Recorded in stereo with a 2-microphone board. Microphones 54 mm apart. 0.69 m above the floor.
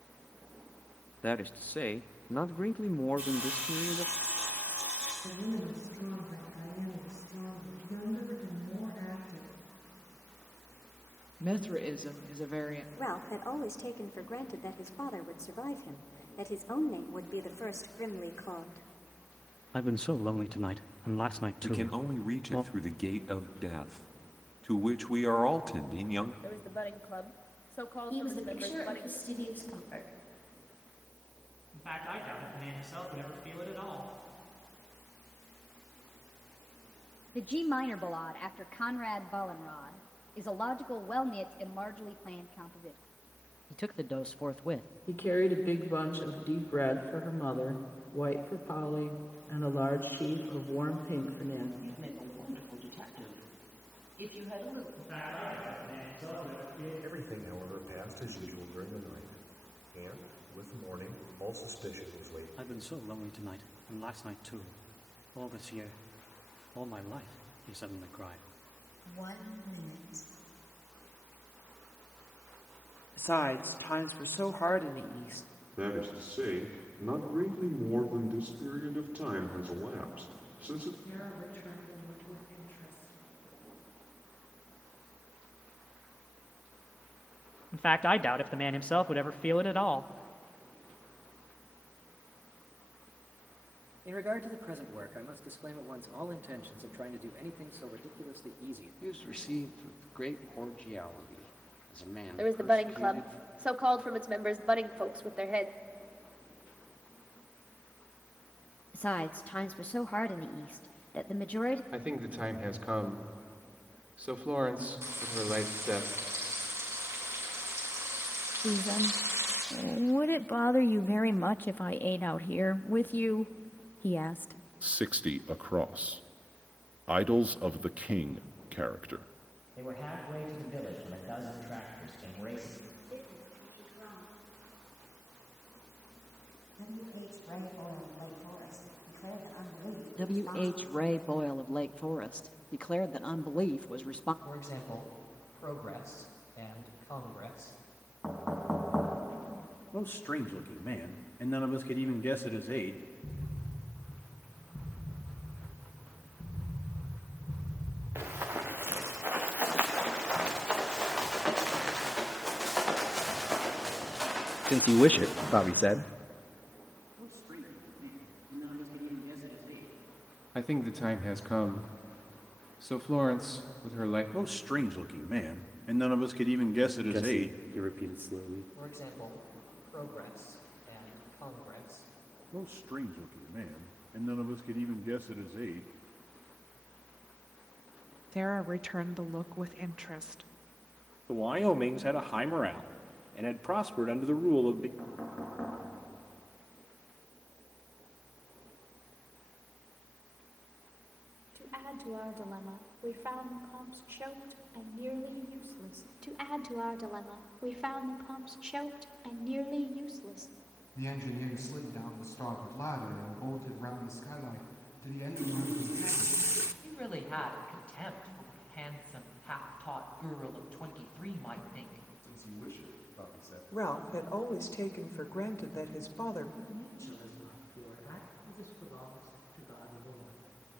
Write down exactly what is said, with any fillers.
That is to say, not greatly more than this period of... The woman was strong, but Diana was stronger, younger and more active. Mithraism is a variant. Ralph had always taken for granted that his father would survive him, that his own name would be the first grimly called. I've been so lonely tonight, and last night too. We can only reach it well, through the gate of death, to which we are all tending young... There was the budding club, so-called... He was a picture of fastidious comfort. In fact, I doubt if the man himself would ever feel it at all. The G minor ballade, after Conrad Wallenrod, is a logical, well-knit, and largely planned composition. He took the dose forthwith. He carried a big bunch of deep red for her mother, white for Polly, and a large sheaf of warm pink for Nancy. You've made a wonderful detective. If you had a little... Everything, however, passed as usual during the night. And, with the morning, all suspicion was laid. I've been so lonely tonight, and last night too. All this year, all my life, he suddenly cried. One minute. Besides, times were so hard in the East. That is to say, not greatly more than this period of time has elapsed, since it... In fact, I doubt if the man himself would ever feel it at all. In regard to the present work, I must disclaim at once all intentions of trying to do anything so ridiculously easy. He was received with great cordiality as a man. There was the budding club, so called from its members budding folks with their heads. Besides, times were so hard in the East that the majority... I think the time has come. So Florence, with her light step... Susan, would it bother you very much if I ate out here with you? He asked. Sixty across. Idols of the King character. They were halfway to the village when a dozen tractors came racing. W H Ray Boyle of Lake Forest declared that unbelief was responsible. For example, progress and congress. Most strange-looking man, and none of us could even guess at his age. Since you wish it, Bobby said. I think the time has come. So Florence, with her light... Most strange-looking man, and none of us could even guess at his Jesse, age. He repeated slowly. For example, progress and congress. Most strange-looking man, and none of us could even guess at his age. Sarah returned the look with interest. The Wyomings had a high morale, and had prospered under the rule of big... To add to our dilemma, we found the pumps choked and nearly useless. To add to our dilemma, we found the pumps choked and nearly useless. The engineer slid down the starboard ladder and bolted round the skylight to the engine room of the cabin. You really had a contempt for what a handsome, half-taught girl of twenty-three might think. Since you wish it, Bobby said. Ralph had always taken for granted that his father...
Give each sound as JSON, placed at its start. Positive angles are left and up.
{"t": 1.2, "sound": "a man speaking", "side_deg": 30, "distance_m": 0.6}
{"t": 3.2, "sound": "sawing", "side_deg": -25, "distance_m": 8.0}
{"t": 5.2, "sound": "a woman speaking", "side_deg": 75, "distance_m": 9.5}
{"t": 11.4, "sound": "a woman speaking", "side_deg": -20, "distance_m": 1.1}
{"t": 13.0, "sound": "a woman speaking", "side_deg": 65, "distance_m": 1.5}
{"t": 19.7, "sound": "a man speaking", "side_deg": 15, "distance_m": 0.6}
{"t": 21.6, "sound": "a man speaking", "side_deg": 0, "distance_m": 1.1}
{"t": 26.4, "sound": "a woman speaking", "side_deg": 40, "distance_m": 1.0}
{"t": 28.1, "sound": "a woman speaking", "side_deg": 35, "distance_m": 4.0}
{"t": 31.7, "sound": "a man speaking", "side_deg": -5, "distance_m": 6.5}
{"t": 37.4, "sound": "a woman speaking", "side_deg": 25, "distance_m": 0.7}
{"t": 43.7, "sound": "a man speaking", "side_deg": 20, "distance_m": 0.6}
{"t": 45.1, "sound": "a woman speaking", "side_deg": 45, "distance_m": 1.8}
{"t": 51.8, "sound": "a woman speaking", "side_deg": -30, "distance_m": 4.0}
{"t": 55.0, "sound": "a man speaking", "side_deg": 25, "distance_m": 10.0}
{"t": 57.0, "sound": "a man speaking", "side_deg": -60, "distance_m": 4.0}
{"t": 62.6, "sound": "a man speaking", "side_deg": -10, "distance_m": 1.2}
{"t": 69.0, "sound": "a woman speaking", "side_deg": 80, "distance_m": 4.0}
{"t": 73.2, "sound": "a woman speaking", "side_deg": 50, "distance_m": 1.2}
{"t": 75.8, "sound": "a man speaking", "side_deg": -30, "distance_m": 2.0}
{"t": 81.0, "sound": "a woman speaking", "side_deg": 40, "distance_m": 9.5}
{"t": 87.7, "sound": "a man speaking", "side_deg": 25, "distance_m": 0.6}
{"t": 94.0, "sound": "a man speaking", "side_deg": -45, "distance_m": 1.5}
{"t": 99.0, "sound": "a man speaking", "side_deg": 20, "distance_m": 1.5}
{"t": 102.4, "sound": "a woman speaking", "side_deg": -20, "distance_m": 1.2}
{"t": 108.9, "sound": "a woman speaking", "side_deg": 30, "distance_m": 0.8}
{"t": 111.9, "sound": "a man speaking", "side_deg": -25, "distance_m": 1.8}
{"t": 115.0, "sound": "frying", "side_deg": -60, "distance_m": 6.0}
{"t": 118.6, "sound": "a woman speaking", "side_deg": 35, "distance_m": 0.6}
{"t": 124.8, "sound": "a man speaking", "side_deg": -25, "distance_m": 0.6}
{"t": 129.8, "sound": "a man speaking", "side_deg": 10, "distance_m": 4.0}
{"t": 132.8, "sound": "a woman speaking", "side_deg": -35, "distance_m": 8.5}
{"t": 136.8, "sound": "a woman speaking", "side_deg": 80, "distance_m": 5.0}
{"t": 140.2, "sound": "a woman speaking", "side_deg": 20, "distance_m": 0.8}
{"t": 144.4, "sound": "a man speaking", "side_deg": 70, "distance_m": 3.5}
{"t": 148.2, "sound": "knocking", "side_deg": 5, "distance_m": 5.5}
{"t": 149.9, "sound": "a man speaking", "side_deg": 45, "distance_m": 1.5}
{"t": 153.2, "sound": "an explosion", "side_deg": 85, "distance_m": 8.0}
{"t": 158.2, "sound": "running footsteps", "side_deg": -50, "distance_m": 4.5}
{"t": 164.7, "sound": "a man speaking", "side_deg": 25, "distance_m": 0.5}
{"t": 167.2, "sound": "a man speaking", "side_deg": -80, "distance_m": 5.5}
{"t": 170.6, "sound": "a man speaking", "side_deg": 5, "distance_m": 1.1}
{"t": 174.3, "sound": "a man speaking", "side_deg": -5, "distance_m": 1.1}
{"t": 177.1, "sound": "a man speaking", "side_deg": -35, "distance_m": 1.4}
{"t": 178.8, "sound": "a man speaking", "side_deg": 65, "distance_m": 4.5}
{"t": 182.5, "sound": "a man speaking", "side_deg": -45, "distance_m": 0.9}
{"t": 188.3, "sound": "a woman speaking", "side_deg": -15, "distance_m": 0.7}
{"t": 191.3, "sound": "a man speaking", "side_deg": -5, "distance_m": 1.1}
{"t": 195.0, "sound": "knocking", "side_deg": 20, "distance_m": 7.5}
{"t": 201.6, "sound": "a woman speaking", "side_deg": -50, "distance_m": 2.0}
{"t": 206.2, "sound": "a woman speaking", "side_deg": -15, "distance_m": 1.9}
{"t": 210.9, "sound": "a man speaking", "side_deg": 70, "distance_m": 4.5}
{"t": 215.4, "sound": "a running tap", "side_deg": -55, "distance_m": 0.8}
{"t": 216.8, "sound": "a woman speaking", "side_deg": 25, "distance_m": 4.0}
{"t": 222.2, "sound": "a man speaking", "side_deg": 55, "distance_m": 4.5}
{"t": 223.7, "sound": "a woman speaking", "side_deg": 70, "distance_m": 2.0}
{"t": 226.6, "sound": "a man speaking", "side_deg": 85, "distance_m": 7.0}